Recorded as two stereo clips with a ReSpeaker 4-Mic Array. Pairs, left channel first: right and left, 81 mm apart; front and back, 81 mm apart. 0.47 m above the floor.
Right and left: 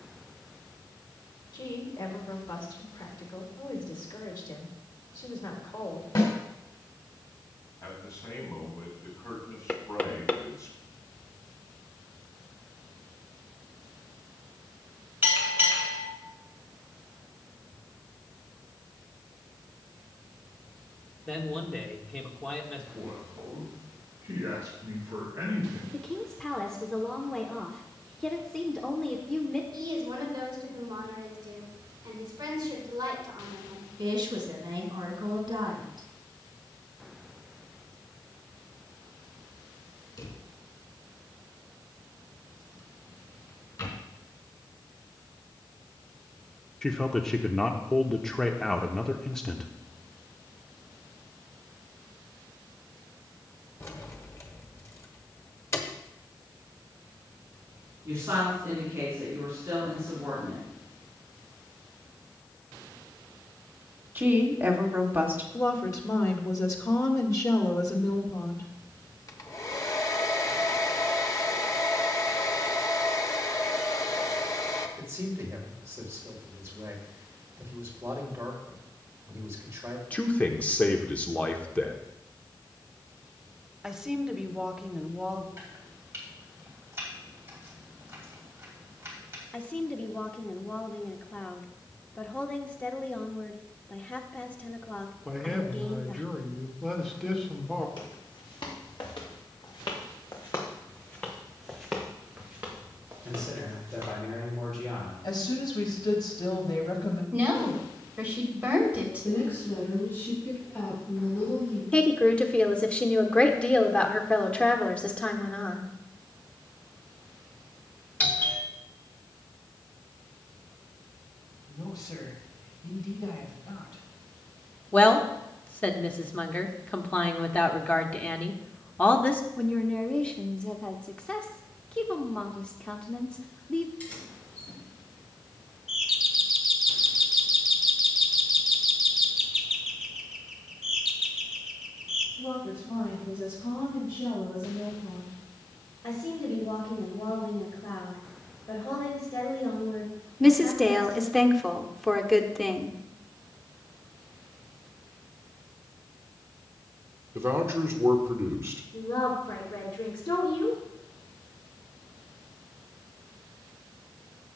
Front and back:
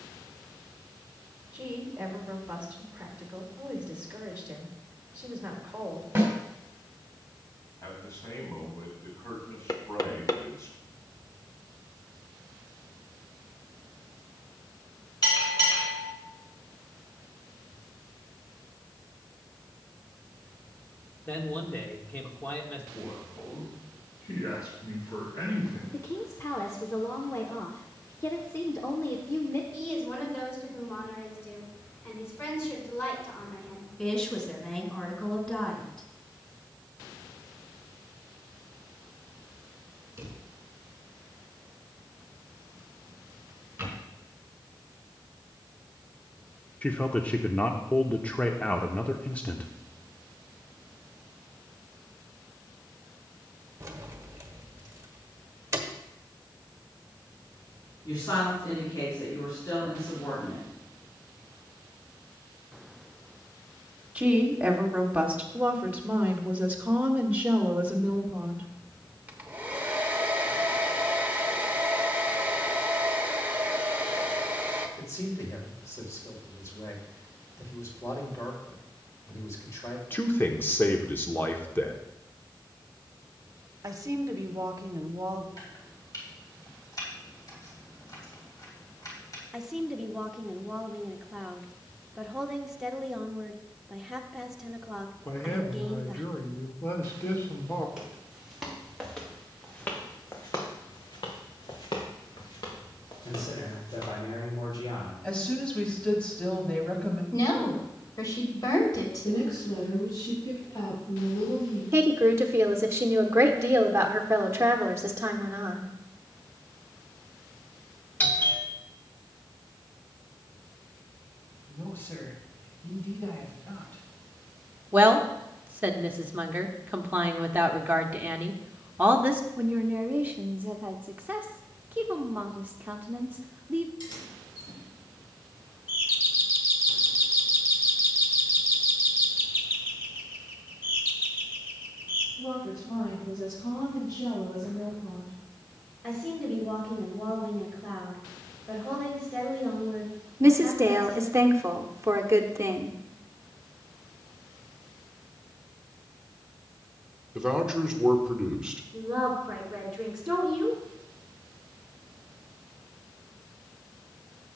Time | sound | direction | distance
1.5 | a woman speaking | 110° right | 3 m
6.2 | a snare drum | 115° right | 3.5 m
7.8 | a man speaking | 50° right | 3.5 m
9.7 | knocking | 20° right | 0.7 m
15.2 | a bell | 30° left | 3.5 m
21.3 | a man speaking | 25° right | 1.3 m
22.9 | a man speaking | 35° left | 6 m
25.9 | a woman speaking | 10° right | 1.0 m
29.7 | a woman speaking | 60° left | 4 m
34.0 | a woman speaking | 75° left | 3.5 m
40.2 | a drawer | 125° right | 3 m
46.8 | a man speaking | 20° right | 0.7 m
53.8 | keys jangling | 135° right | 1.4 m
58.0 | a woman speaking | 40° left | 4 m
64.2 | a woman speaking | 125° left | 1.5 m
65.5 | a woman speaking | 115° right | 1.6 m
69.3 | a hair dryer | 120° right | 1.0 m
75.0 | a man speaking | 40° left | 2.5 m
80.1 | a man speaking | 35° right | 0.9 m
83.8 | a woman speaking | 170° left | 1.0 m
85.6 | chopping | 35° left | 3 m
89.5 | a woman speaking | 105° right | 0.9 m
95.2 | a man speaking | 5° right | 1.4 m
98.0 | footsteps | 100° right | 4 m
103.2 | a man speaking | straight ahead | 6 m
105.2 | a woman speaking | 75° right | 3 m
107.3 | a woman speaking | 25° left | 2.5 m
109.2 | a woman speaking | 30° right | 3 m
111.9 | a woman speaking | 155° right | 1.0 m
118.2 | a doorbell | 40° right | 1.5 m
121.7 | a man speaking | 60° right | 2.5 m
124.9 | a woman speaking | 135° right | 0.9 m
129.6 | a woman speaking | 145° right | 0.8 m
134.0 | keys jangling | 15° right | 4 m
135.9 | a doorbell | 170° left | 1.3 m
142.4 | a woman speaking | 45° right | 4 m
146.0 | a woman speaking | 80° right | 2.5 m
150.4 | a woman speaking | 175° right | 0.9 m
157.3 | a man speaking | 105° left | 1.2 m
158.9 | a woman speaking | 100° right | 4.5 m